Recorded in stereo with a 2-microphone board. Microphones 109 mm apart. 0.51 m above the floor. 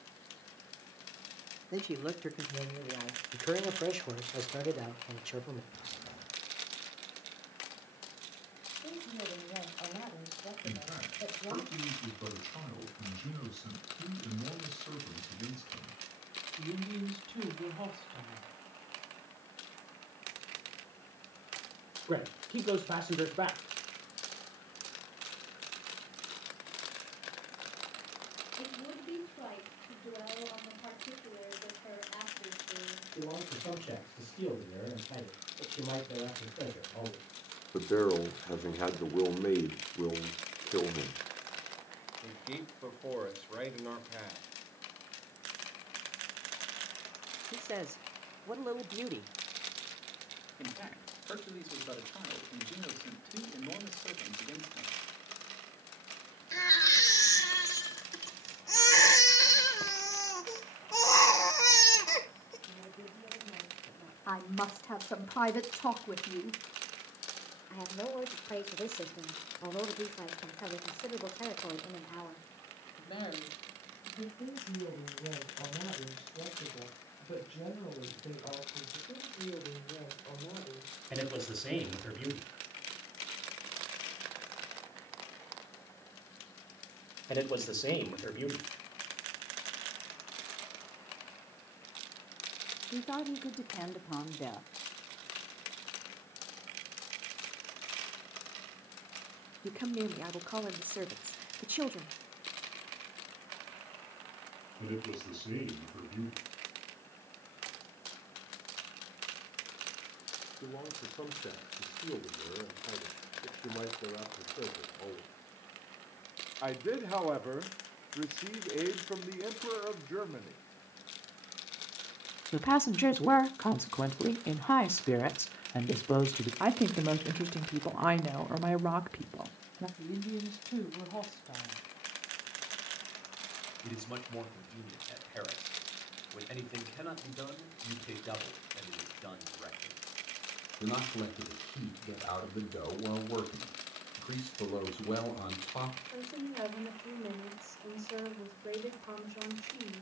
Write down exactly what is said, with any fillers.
Then she looked her companion in the eye, incurring a fresh horse, I started out on a cheerful note. These living men are not indestructible, in fact, but Hercules was but a child when Juno sent two enormous serpents against him. The Indians, too, were hostile. Great. Keep those passengers back. It would be trite to dwell on the particulars of her afterstay. She longed for some chance to steal the mirror and hide it, that she might thereafter treasure always. But Beryl, having had the will made, will kill him. They gaped before us, right in our path. He says, what a little beauty. In fact, Hercules was but a child when Juno sent two enormous serpents against him. I must have some private talk with you. I have no words of praise for this system, although the beehives can cover considerable territory in an hour. Mary, the field-yielding men are not indestructible, but generally they are field-yielding men are not indestructible. And it was the same with her beauty. And it was the same with her beauty. He thought he could depend upon death. You come near me, I will call in the servants, the children. And it was the same with her beauty. She longed for some chance to steal the mirror and hide it, that she might thereafter treasure always. I did, however, receive aid from the Emperor of Germany. The passengers were, consequently, in high spirits and disposed to... I think the most interesting people I know are my rock people. But the Indians, too, were hostile. It is much more convenient at Paris. When anything cannot be done, you pay double, and it is done directly. Do not let the heat get out of the dough while working. Grease the loaves well on top. Place in the oven a few minutes and serve with grated Parmesan cheese.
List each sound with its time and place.
1.7 s a man speaking: 40° right (ahead or behind), 1.1 m; by 3.2 s 40° left (ahead or behind), 2 m
3.3 s a man speaking: 5° right (ahead or behind), 1.2 m
5.7 s whispering: 70° left (ahead or behind), 3.5 m
8.8 s a woman speaking: 50° left (ahead or behind), 3 m
10.6 s a man speaking: 30° right (ahead or behind), 6.5 m
16.6 s a woman speaking: 60° right (ahead or behind), 2.5 m
22.1 s a man speaking: 50° right (ahead or behind), 1.4 m
28.6 s a woman speaking: 50° left (ahead or behind), 8 m
33.1 s a man speaking: 50° left (ahead or behind), 9.5 m
37.7 s a man speaking: 25° left (ahead or behind), 1.3 m
42.2 s a man speaking: 10° right (ahead or behind), 2.0 m
47.5 s a man speaking: 25° right (ahead or behind), 0.8 m
50.6 s a man speaking: 10° left (ahead or behind), 1.8 m
56.5 s a baby crying: 30° left (ahead or behind), 1.5 m
62.7 s a woman speaking: 15° right (ahead or behind), 3.5 m
64.3 s a woman speaking: 20° left (ahead or behind), 1.2 m
67.7 s a woman speaking: 20° left (ahead or behind), 1.4 m
73.0 s a woman speaking: 50° left (ahead or behind), 3 m
74.4 s a woman speaking: 65° left (ahead or behind), 9 m
79.1 s a woman speaking: 55° left (ahead or behind), 2.0 m
81.1 s a man speaking: 5° left (ahead or behind), 2.5 m
87.3 s a man speaking: 35° left (ahead or behind), 2 m
92.9 s a woman speaking: 15° left (ahead or behind), 0.8 m
99.6 s a woman speaking: 15° right (ahead or behind), 0.6 m
104.8 s a man speaking: 40° right (ahead or behind), 5 m
110.6 s a man speaking: 40° left (ahead or behind), 1.3 m
116.6 s a man speaking: 15° right (ahead or behind), 0.8 m
122.5 s a woman speaking: 20° left (ahead or behind), 0.8 m
126.6 s a woman speaking: 15° right (ahead or behind), 0.7 m
130.0 s a woman speaking: 30° left (ahead or behind), 2.5 m
133.8 s a man speaking: 5° left (ahead or behind), 2.5 m
140.8 s a man speaking: 60° left (ahead or behind), 3 m
146.1 s a woman speaking: 35° right (ahead or behind), 2.5 m